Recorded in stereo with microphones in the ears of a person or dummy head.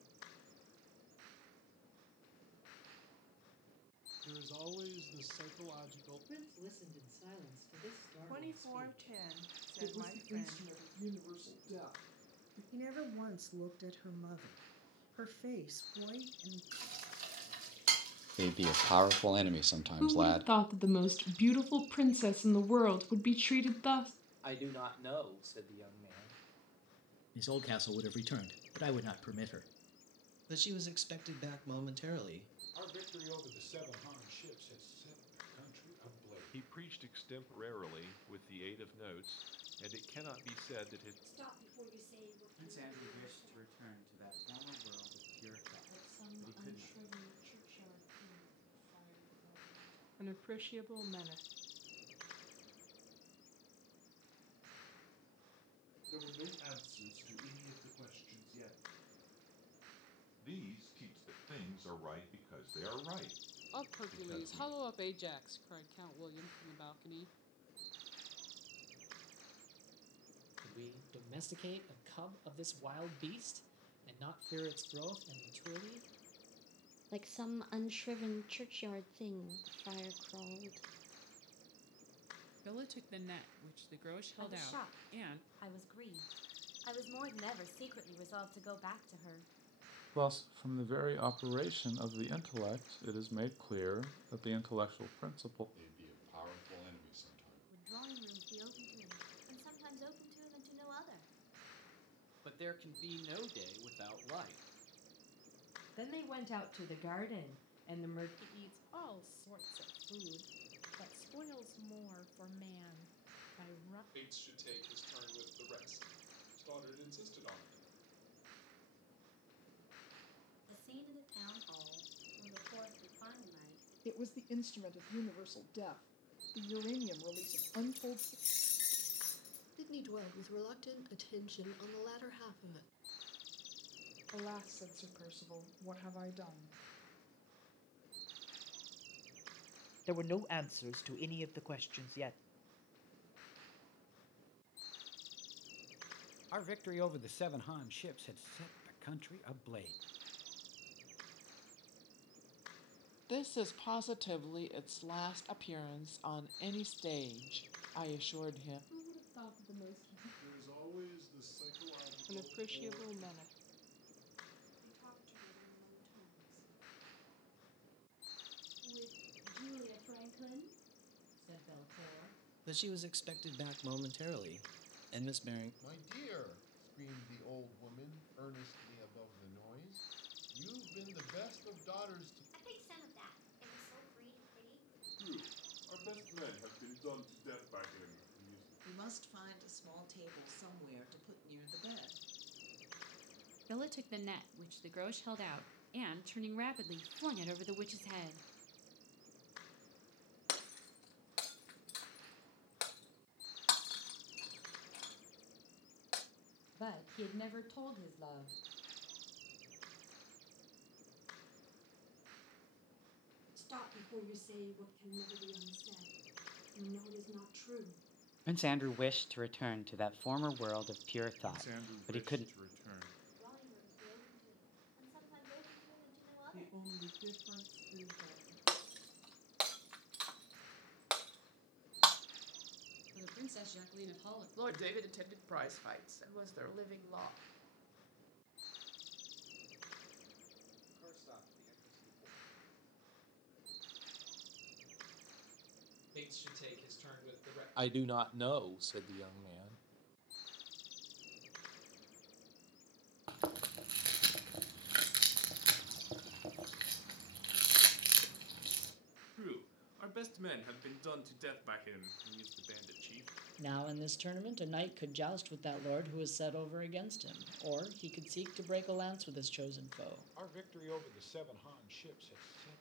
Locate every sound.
4.2 s a man speaking: 30° right (ahead or behind), 1.6 m
6.3 s a woman speaking: 10° right (ahead or behind), 4.5 m
8.3 s a woman speaking: 50° right (ahead or behind), 1.4 m
9.8 s a woman speaking: 45° right (ahead or behind), 3 m
12.7 s a woman speaking: 65° right (ahead or behind), 1.5 m
16.7 s dishes clattering: 50° right (ahead or behind), 2 m
18.4 s a man speaking: 30° right (ahead or behind), 0.9 m
20.0 s a woman speaking: 5° left (ahead or behind), 2.5 m
24.4 s a man speaking: 15° right (ahead or behind), 2.5 m
27.4 s a man speaking: 65° left (ahead or behind), 0.9 m
30.5 s a man speaking: 50° right (ahead or behind), 1.6 m
32.8 s a man speaking: 55° right (ahead or behind), 5 m
36.5 s a man speaking: 5° left (ahead or behind), 0.9 m
41.2 s a woman speaking: 35° right (ahead or behind), 6 m
42.6 s a man speaking: 75° right (ahead or behind), 3 m
45.9 s a woman speaking: 60° right (ahead or behind), 6.5 m
50.2 s a woman speaking: 15° right (ahead or behind), 1.0 m
56.1 s a man speaking: 45° right (ahead or behind), 3 m
60.4 s a man speaking: 5° right (ahead or behind), 2.0 m
63.7 s a woman speaking: 25° left (ahead or behind), 0.8 m
70.6 s a man speaking: 40° right (ahead or behind), 1.7 m
77.1 s a woman speaking: 5° right (ahead or behind), 1.0 m
82.7 s a woman speaking: 45° right (ahead or behind), 0.8 m
84.4 s a woman speaking: 30° left (ahead or behind), 1.4 m
90.2 s a man speaking: 25° right (ahead or behind), 0.8 m
95.8 s a man speaking: 40° right (ahead or behind), 5 m
97.7 s a woman speaking: 70° right (ahead or behind), 1.7 m
102.5 s a man speaking: 35° right (ahead or behind), 1.3 m
106.0 s a woman speaking: 20° left (ahead or behind), 1.9 m
108.4 s a woman speaking: 20° left (ahead or behind), 1.0 m
114.1 s a man speaking: 65° right (ahead or behind), 8 m
120.7 s a woman speaking: 85° right, 4.5 m
124.0 s a woman speaking: 35° left (ahead or behind), 1.0 m
127.3 s keys jangling: 30° left (ahead or behind), 2 m
129.8 s a woman speaking: 75° left (ahead or behind), 1.4 m
134.3 s a woman speaking: 5° right (ahead or behind), 2.5 m
140.1 s a man speaking: 15° left (ahead or behind), 0.7 m
146.5 s a man speaking: 35° left (ahead or behind), 0.6 m
153.3 s a woman speaking: 30° left (ahead or behind), 1.0 m
158.9 s a woman speaking: 25° left (ahead or behind), 2.0 m
160.4 s a man speaking: 65° right (ahead or behind), 3.5 m
162.3 s a woman speaking: 5° right (ahead or behind), 1.1 m
164.8 s a woman speaking: 80° right, 4.5 m
168.8 s a woman speaking: 65° right (ahead or behind), 1.7 m
172.7 s a man speaking: 35° right (ahead or behind), 0.7 m
175.8 s a man speaking: 60° left (ahead or behind), 1.3 m
182.5 s a woman speaking: 5° left (ahead or behind), 6 m
185.2 s a man speaking: 25° left (ahead or behind), 4.5 m
188.8 s a woman speaking: 75° right (ahead or behind), 3 m
193.7 s a woman speaking: 45° right (ahead or behind), 1.0 m
200.5 s breaking glass: 35° left (ahead or behind), 1.2 m
206.8 s a woman speaking: 25° left (ahead or behind), 2.5 m
213.6 s a woman speaking: 20° right (ahead or behind), 6.5 m
218.5 s a man speaking: 5° left (ahead or behind), 0.7 m
221.4 s a man speaking: 45° right (ahead or behind), 1.2 m
223.2 s a woman speaking: 20° right (ahead or behind), 6 m
226.5 s a woman speaking: 40° right (ahead or behind), 2.5 m
228.7 s breaking glass: 10° right (ahead or behind), 1.0 m
233.2 s a woman speaking: 60° right (ahead or behind), 1.9 m
234.6 s a woman speaking: 65° right (ahead or behind), 1.4 m
240.9 s a man speaking: 25° right (ahead or behind), 6 m
246.1 s a man speaking: 70° right (ahead or behind), 6.5 m
247.8 s a man speaking: 30° right (ahead or behind), 0.8 m
253.3 s chewing: 25° right (ahead or behind), 1.2 m
259.4 s a man speaking: 70° right (ahead or behind), 1.9 m
263.6 s a man speaking: 35° right (ahead or behind), 1.2 m
270.4 s a man speaking: centre (ahead or behind), 2 m